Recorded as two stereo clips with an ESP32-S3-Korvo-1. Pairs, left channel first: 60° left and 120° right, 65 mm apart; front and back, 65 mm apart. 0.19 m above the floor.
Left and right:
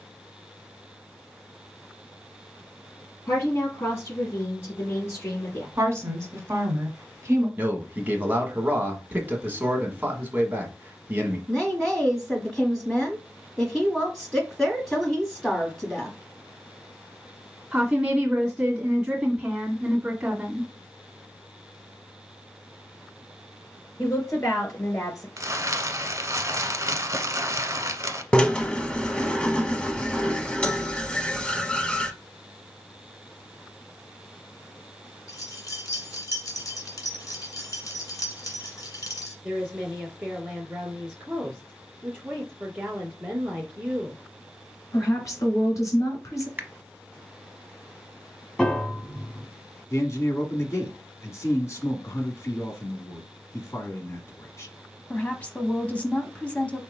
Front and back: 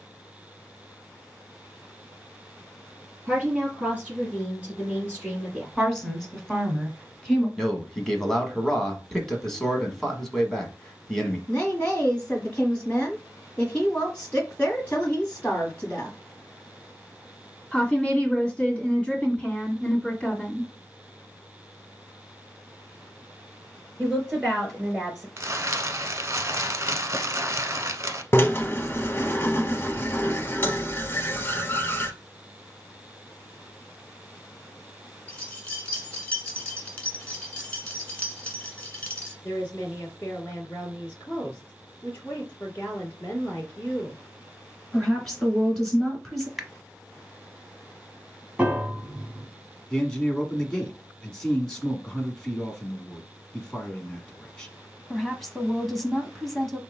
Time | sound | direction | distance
3.3 | a woman speaking | 110° left | 3.5 m
5.8 | a woman speaking | 80° right | 1.8 m
7.6 | a man speaking | 80° right | 1.4 m
11.5 | a woman speaking | 15° right | 1.3 m
17.7 | a woman speaking | 50° right | 1.7 m
24.0 | a woman speaking | 95° left | 3.5 m
25.4 | crumpling | 145° right | 0.7 m
28.3 | a drill | straight ahead | 0.7 m
35.3 | keys jangling | 65° left | 1.4 m
39.4 | a woman speaking | 55° right | 1.8 m
44.9 | a woman speaking | 85° left | 2.5 m
46.6 | a finger snap | 95° right | 0.9 m
48.6 | a piano | 125° left | 1.4 m
49.9 | a man speaking | 75° left | 1.4 m
55.1 | a woman speaking | 80° left | 1.0 m